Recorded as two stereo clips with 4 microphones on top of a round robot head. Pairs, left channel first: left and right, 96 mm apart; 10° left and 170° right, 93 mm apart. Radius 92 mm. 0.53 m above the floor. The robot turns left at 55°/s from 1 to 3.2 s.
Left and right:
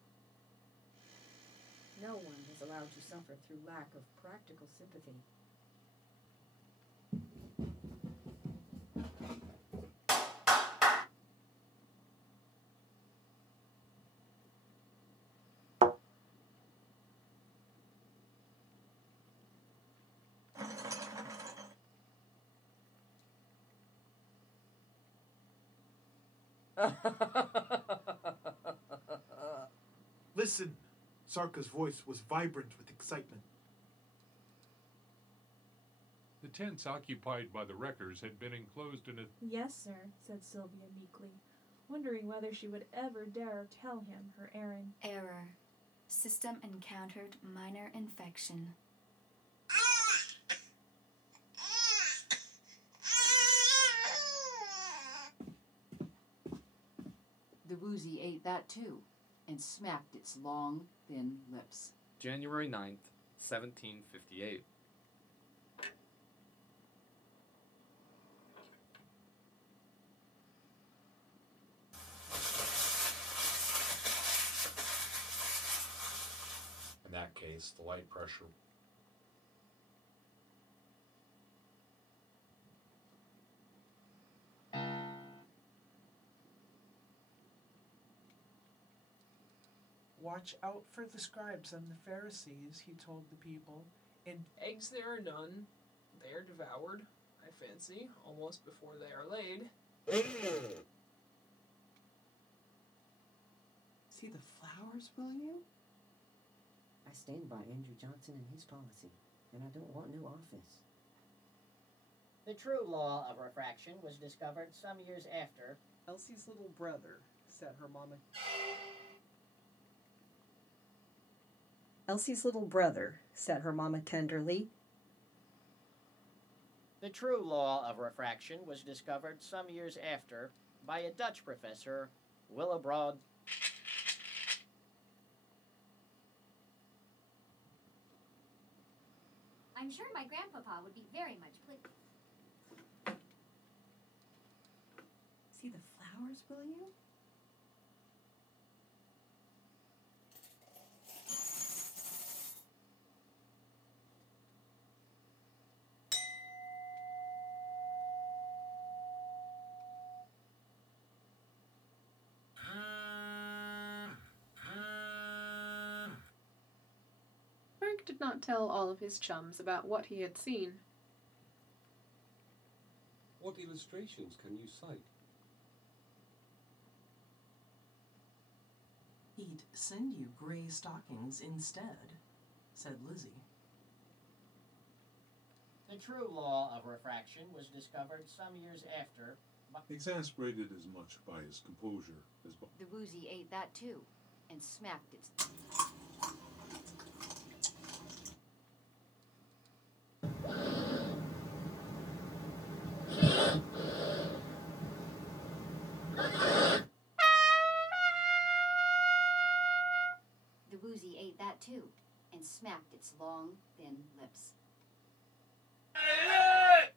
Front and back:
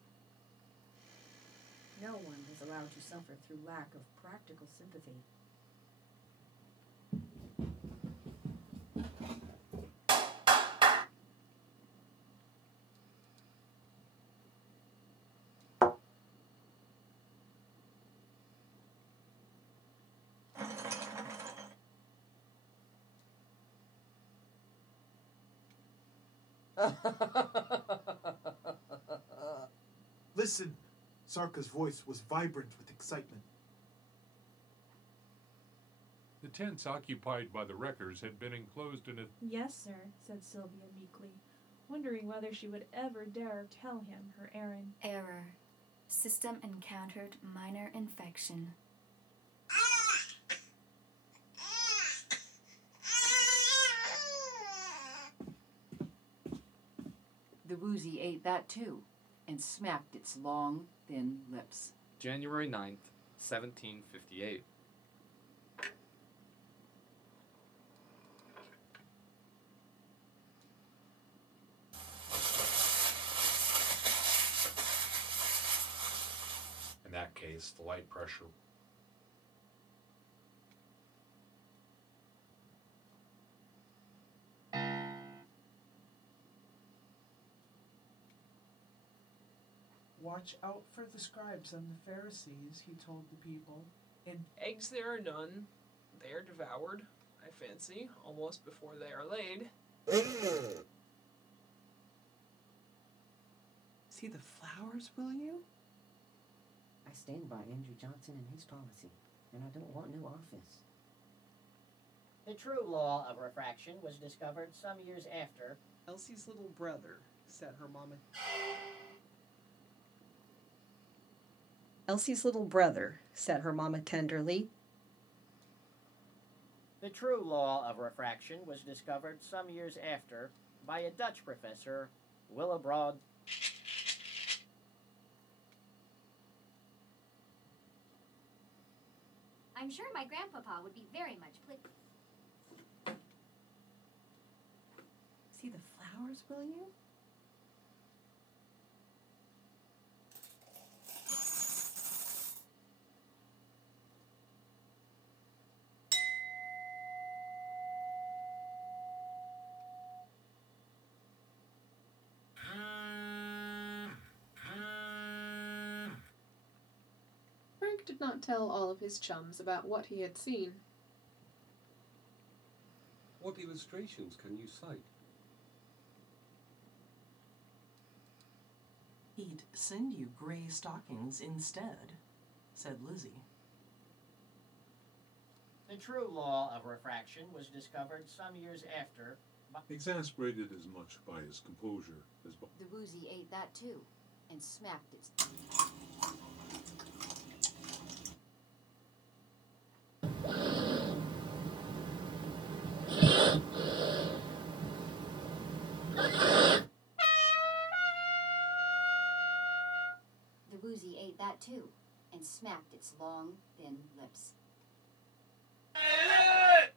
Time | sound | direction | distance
2.0 | a woman speaking | 85° right | 1.2 m
7.1 | running footsteps | 50° right | 0.6 m
10.1 | a clap | 175° right | 1.6 m
15.8 | a thud | 75° right | 0.6 m
20.6 | a rattle | 125° right | 0.8 m
26.8 | laughter | 25° left | 0.8 m
30.4 | a man speaking | 20° right | 1.2 m
36.4 | a man speaking | 140° right | 0.7 m
39.4 | a woman speaking | 90° right | 1.0 m
45.0 | a woman speaking | 155° left | 1.1 m
49.7 | a baby crying | 45° right | 1.1 m
55.4 | footsteps | 100° right | 0.9 m
57.6 | a woman speaking | 125° left | 0.9 m
62.2 | a man speaking | 55° left | 0.7 m
65.8 | a clunk | 90° left | 0.8 m
71.9 | crumpling | 175° right | 1.4 m
77.0 | a man speaking | 85° right | 1.4 m
84.7 | a piano | 140° left | 1.1 m
90.2 | a woman speaking | 5° right | 1.4 m
94.6 | a woman speaking | 90° left | 1.1 m
100.1 | a blender | 165° left | 0.6 m
104.1 | a woman speaking | 100° left | 0.8 m
107.0 | a man speaking | 100° right | 0.9 m
112.5 | a man speaking | 50° right | 1.5 m
116.1 | a woman speaking | 95° left | 0.9 m
118.3 | a squeak | 80° right | 1.3 m
122.1 | a woman speaking | 115° left | 0.7 m
127.0 | a man speaking | 10° right | 0.7 m
133.5 | a rattle | 20° left | 0.5 m
139.8 | a woman speaking | 90° right | 1.6 m
141.8 | a drawer | 10° left | 0.8 m
145.5 | a woman speaking | 135° left | 1.1 m
150.3 | a dropped coin | 135° left | 0.6 m
156.1 | a clink | straight behind | 1.3 m
162.6 | a phone buzzing | 80° right | 1.6 m
167.8 | a woman speaking | 15° right | 1.0 m
173.4 | a man speaking | 120° right | 1.1 m
179.4 | a woman speaking | 120° left | 1.6 m
185.9 | a man speaking | 75° right | 1.6 m
189.9 | a man speaking | 65° right | 1.0 m
192.8 | a woman speaking | 15° left | 0.9 m
195.4 | chewing | 165° right | 1.3 m
200.2 | breathing | 155° left | 0.8 m
207.2 | a trumpet | 5° right | 0.7 m
210.7 | a woman speaking | 170° right | 1.6 m
215.9 | singing | 155° right | 1.1 m